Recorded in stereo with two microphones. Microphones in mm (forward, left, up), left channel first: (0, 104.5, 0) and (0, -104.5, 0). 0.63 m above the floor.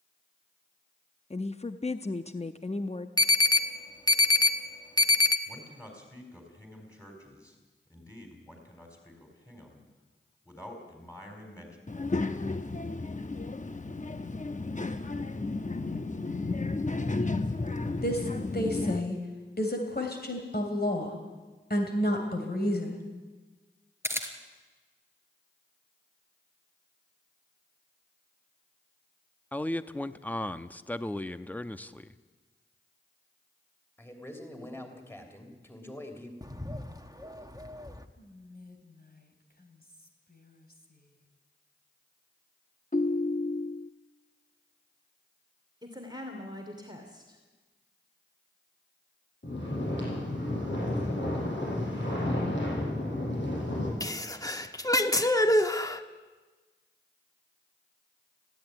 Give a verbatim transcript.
And he forbids me to make any more... One cannot speak of Hingham churches, indeed one cannot speak of Hingham, without admiring mention. This, they say, is a question of law and not of reason. Eliot went on steadily and earnestly. I had risen and went out with the captain to enjoy a view. Midnight conspiracy. It's an animal I detest.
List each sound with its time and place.
1.3 s a woman speaking: 30° left (ahead or behind), 0.7 m
3.2 s an alarm: 20° left (ahead or behind), 1.0 m
5.5 s a man speaking: 15° left (ahead or behind), 4 m
11.9 s a child speaking: 40° left (ahead or behind), 0.7 m
18.0 s a woman speaking: 50° left (ahead or behind), 2.5 m
24.0 s a camera shutter: 15° right (ahead or behind), 1.9 m
29.5 s a man speaking: 10° left (ahead or behind), 0.7 m
34.0 s a man speaking: 10° left (ahead or behind), 3 m
36.4 s a bird: 15° right (ahead or behind), 1.1 m
38.2 s whispering: 50° left (ahead or behind), 3.5 m
42.9 s a ringtone: 40° left (ahead or behind), 0.7 m
45.8 s a woman speaking: 20° right (ahead or behind), 2.5 m
49.4 s snoring: 65° left (ahead or behind), 7.5 m
54.0 s a sneeze: 15° left (ahead or behind), 1.3 m